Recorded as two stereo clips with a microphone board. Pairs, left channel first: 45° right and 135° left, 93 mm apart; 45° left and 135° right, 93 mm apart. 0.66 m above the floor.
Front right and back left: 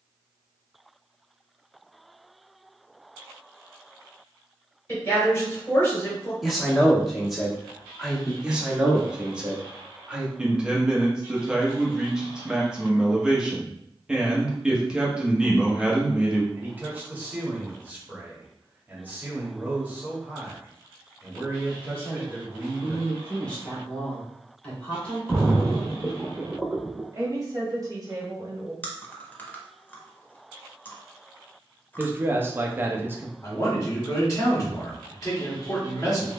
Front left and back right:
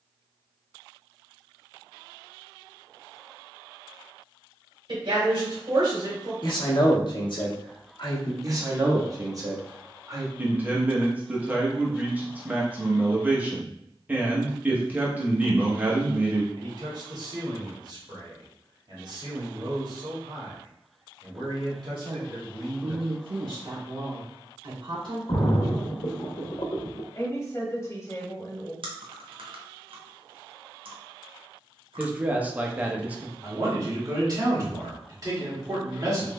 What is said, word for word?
Yes, I know, Jane said. I yes, I know, Jane said. I In ten minutes the Titan would reach its maximum elevation, and if Captain Nemo hadn't made a He touched the ceiling with the spray, and the ceiling rose so high, and where he had touched it, there gleamed a... When he finished that wall, I popped on... Amy set the tea table in order. His dress like that of his... I wanted you to go to town tomorrow to take an important message.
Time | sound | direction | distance
4.9 | a woman speaking | 105° right | 1.8 m
6.4 | a man speaking | 45° left | 1.0 m
8.4 | a man speaking | 150° right | 0.9 m
10.4 | a man speaking | 165° right | 0.7 m
16.5 | a man speaking | 160° right | 1.3 m
22.0 | a woman speaking | 120° right | 1.6 m
25.3 | a splash | 50° left | 0.5 m
27.1 | a woman speaking | 90° left | 1.5 m
28.8 | chewing | 115° right | 0.7 m
32.0 | a man speaking | 170° left | 0.5 m
33.4 | a man speaking | 95° right | 1.7 m